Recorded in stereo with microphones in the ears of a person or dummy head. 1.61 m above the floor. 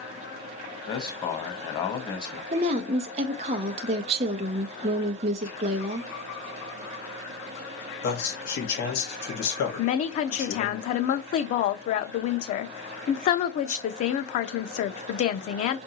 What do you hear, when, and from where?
0.9 s a man speaking: 20° left (ahead or behind), 0.8 m
2.5 s a woman speaking: 35° right (ahead or behind), 0.5 m
8.0 s a man speaking: 65° left (ahead or behind), 1.5 m
9.8 s a woman speaking: 40° left (ahead or behind), 0.6 m